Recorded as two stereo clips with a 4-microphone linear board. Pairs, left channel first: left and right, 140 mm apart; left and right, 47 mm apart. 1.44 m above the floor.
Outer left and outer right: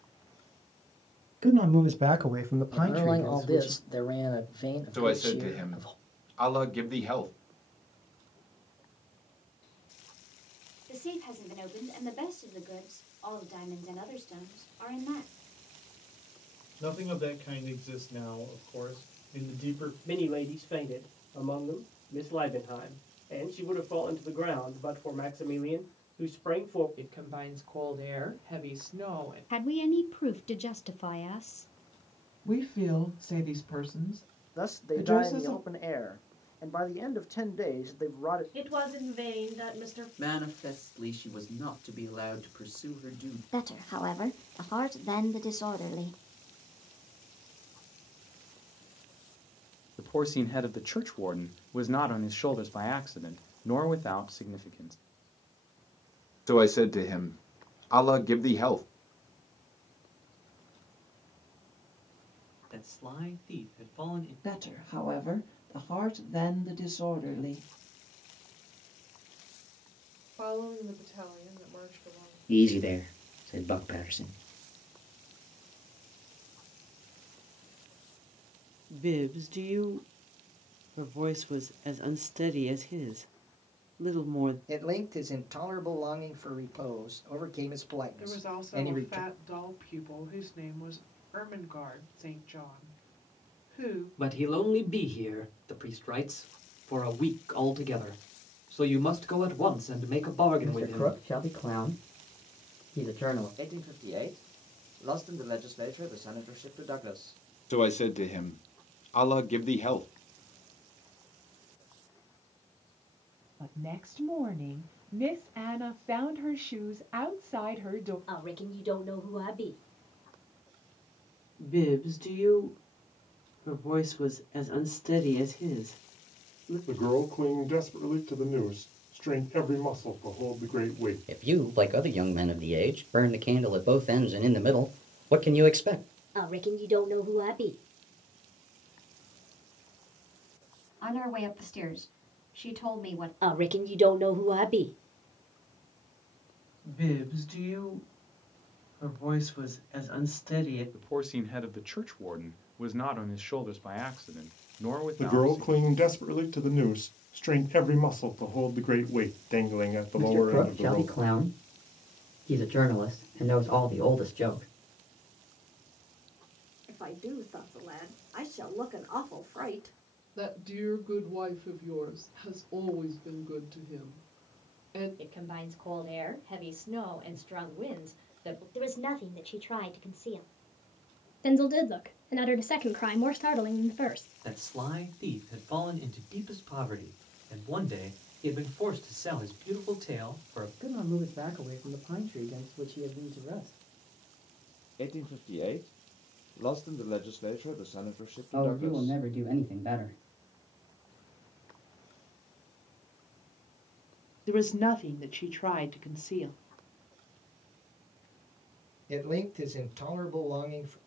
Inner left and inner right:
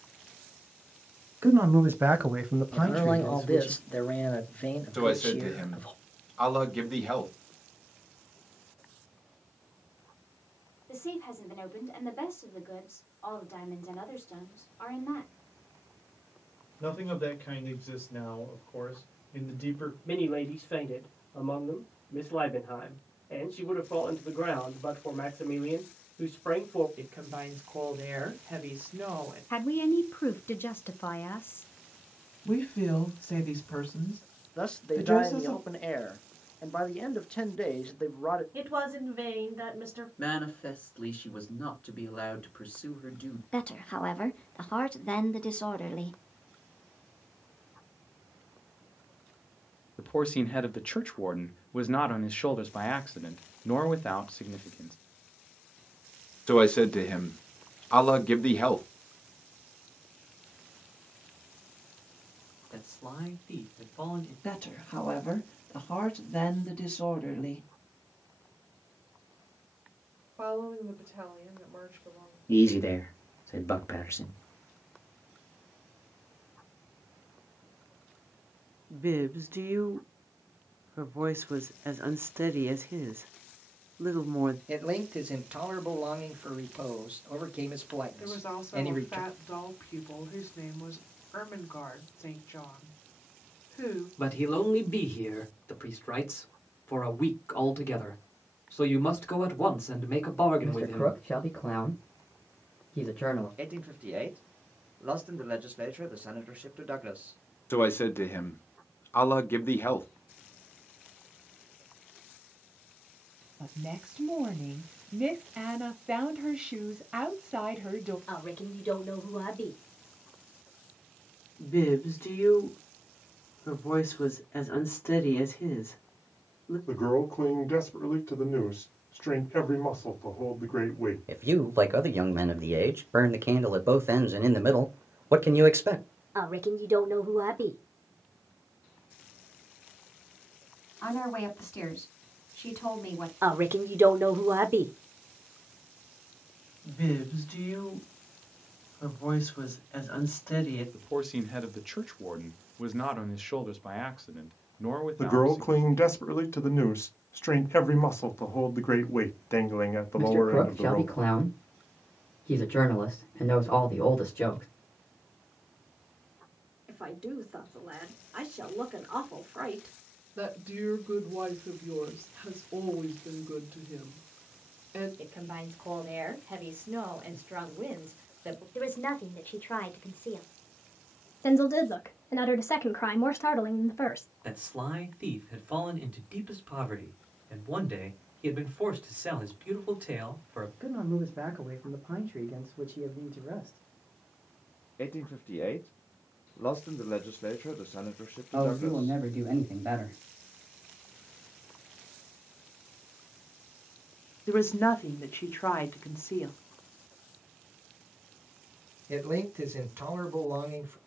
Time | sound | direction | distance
1.4 | a man speaking | 65° right (ahead or behind) | 1.0 m
2.7 | a man speaking | 30° left (ahead or behind) | 0.8 m
4.9 | a man speaking | 5° right (ahead or behind) | 1.6 m
10.9 | a woman speaking | 60° left (ahead or behind) | 2 m
16.8 | a man speaking | 50° left (ahead or behind) | 1.9 m
20.1 | a man speaking | 45° left (ahead or behind) | 1.7 m
27.0 | a woman speaking | 35° right (ahead or behind) | 1.2 m
29.5 | a woman speaking | 50° left (ahead or behind) | 0.5 m
32.5 | a woman speaking | 35° left (ahead or behind) | 1.9 m
34.6 | a man speaking | 20° left (ahead or behind) | 0.6 m
38.5 | a woman speaking | 60° right (ahead or behind) | 1.7 m
40.2 | a woman speaking | 35° left (ahead or behind) | 2.5 m
43.5 | a woman speaking | 25° left (ahead or behind) | 0.8 m
50.0 | a man speaking | 25° left (ahead or behind) | 0.7 m
56.5 | a man speaking | 25° left (ahead or behind) | 0.6 m
62.7 | a man speaking | 55° left (ahead or behind) | 2.5 m
64.4 | a woman speaking | 30° left (ahead or behind) | 2.5 m
70.4 | a woman speaking | 40° right (ahead or behind) | 1.8 m
72.5 | a man speaking | 75° left (ahead or behind) | 1.0 m
78.9 | a woman speaking | 60° right (ahead or behind) | 0.5 m
84.7 | a man speaking | 25° right (ahead or behind) | 1.1 m
88.2 | a woman speaking | 70° left (ahead or behind) | 1.6 m
94.2 | a man speaking | 55° left (ahead or behind) | 2.0 m
100.6 | a man speaking | 25° left (ahead or behind) | 1.0 m
103.6 | a man speaking | 30° right (ahead or behind) | 0.8 m
107.7 | a man speaking | 55° left (ahead or behind) | 0.7 m
113.6 | a woman speaking | 15° right (ahead or behind) | 0.6 m
118.3 | a woman speaking | 40° left (ahead or behind) | 1.5 m
121.6 | a woman speaking | 60° left (ahead or behind) | 1.7 m
126.9 | a man speaking | 70° left (ahead or behind) | 1.5 m
131.3 | a man speaking | 70° right (ahead or behind) | 0.7 m
136.3 | a woman speaking | 70° right (ahead or behind) | 0.6 m
141.0 | a woman speaking | 65° left (ahead or behind) | 3 m
143.4 | a woman speaking | 60° right (ahead or behind) | 0.7 m
146.8 | a woman speaking | 45° left (ahead or behind) | 2.5 m
150.9 | a man speaking | 5° right (ahead or behind) | 0.8 m
155.2 | a man speaking | 75° left (ahead or behind) | 0.9 m
160.2 | a man speaking | 65° left (ahead or behind) | 1.9 m
166.9 | a woman speaking | 20° right (ahead or behind) | 1.8 m
170.4 | a woman speaking | 35° right (ahead or behind) | 1.4 m
175.2 | a woman speaking | 40° right (ahead or behind) | 1.4 m
178.8 | a woman speaking | 45° left (ahead or behind) | 1.0 m
181.4 | a woman speaking | 80° left | 0.7 m
184.4 | a man speaking | 30° right (ahead or behind) | 1.8 m
190.8 | a man speaking | 30° right (ahead or behind) | 1.0 m
195.0 | a man speaking | 45° left (ahead or behind) | 0.5 m
198.5 | a man speaking | 50° right (ahead or behind) | 1.8 m
204.5 | a woman speaking | 60° left (ahead or behind) | 0.8 m
209.1 | a man speaking | 55° right (ahead or behind) | 1.7 m